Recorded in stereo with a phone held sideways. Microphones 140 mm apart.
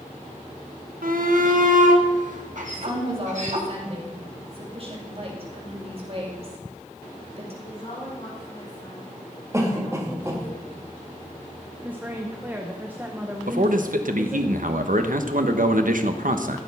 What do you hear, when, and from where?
1.0 s a shout: 80° right, 1.4 m; by 3.7 s 55° right (ahead or behind), 3 m
2.7 s a woman speaking: 45° right (ahead or behind), 3 m
7.6 s a woman speaking: 30° left (ahead or behind), 7.5 m
9.5 s a cough: 20° right (ahead or behind), 3 m
11.8 s a woman speaking: 10° right (ahead or behind), 1.1 m
13.5 s a man speaking: 70° right (ahead or behind), 1.1 m